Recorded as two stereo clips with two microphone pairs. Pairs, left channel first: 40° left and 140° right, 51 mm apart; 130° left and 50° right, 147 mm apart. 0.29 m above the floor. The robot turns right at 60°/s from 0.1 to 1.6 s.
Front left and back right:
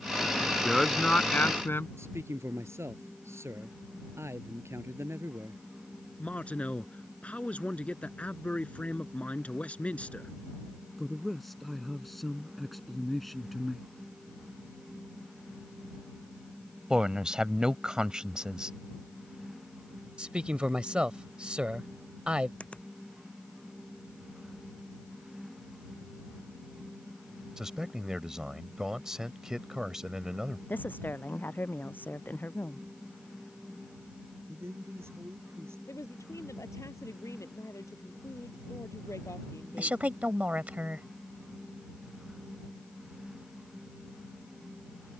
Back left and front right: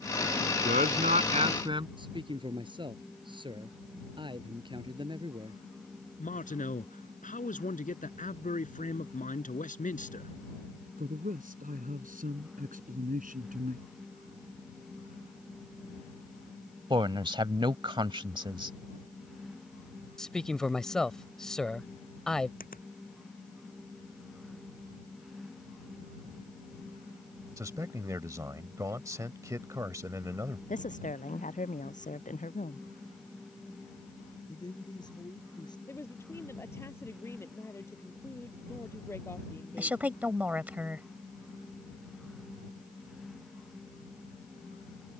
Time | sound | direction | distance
0.4 | a man speaking | 70° right | ?
2.0 | a man speaking | 110° right | ?
6.2 | a man speaking | 105° left | ?
11.0 | a man speaking | 45° right | ?
16.9 | a woman speaking | 70° right | ?
20.2 | a man speaking | 155° right | ?
22.6 | a finger snap | 110° left | ?
27.6 | a man speaking | 70° right | ?
30.7 | a woman speaking | 95° left | ?
34.5 | a woman speaking | 170° right | ?
35.9 | a woman speaking | 55° left | ?
39.8 | a woman speaking | 120° right | ?